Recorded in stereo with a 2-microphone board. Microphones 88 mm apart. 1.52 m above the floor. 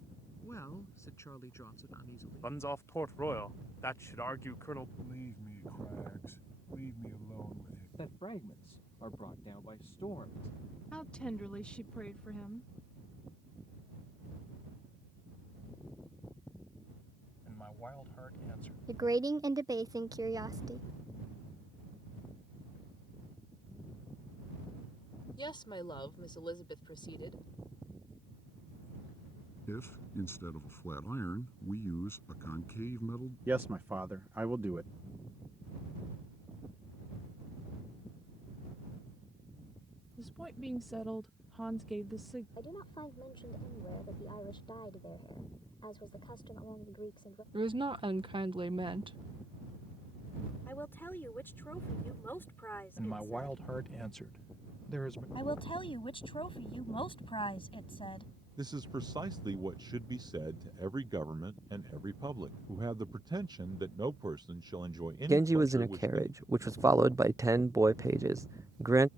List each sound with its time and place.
0.4 s a woman speaking: 30° left (ahead or behind)
2.4 s a man speaking: 30° left (ahead or behind)
5.0 s a man speaking: 25° left (ahead or behind)
8.0 s a man speaking: 85° left
10.9 s a woman speaking: 10° left (ahead or behind)
17.4 s a man speaking: 15° left (ahead or behind)
18.9 s a woman speaking: 45° right (ahead or behind)
25.4 s a woman speaking: 60° left (ahead or behind)
29.7 s a man speaking: 25° left (ahead or behind)
33.5 s a man speaking: 25° right (ahead or behind)
40.2 s a woman speaking: centre (ahead or behind)
42.6 s a woman speaking: 65° left (ahead or behind)
47.5 s a woman speaking: 70° right (ahead or behind)
50.7 s a woman speaking: 20° left (ahead or behind)
53.0 s a man speaking: 5° left (ahead or behind)
55.4 s a woman speaking: 75° left (ahead or behind)
58.6 s a man speaking: 50° right (ahead or behind)
65.3 s a man speaking: 35° right (ahead or behind)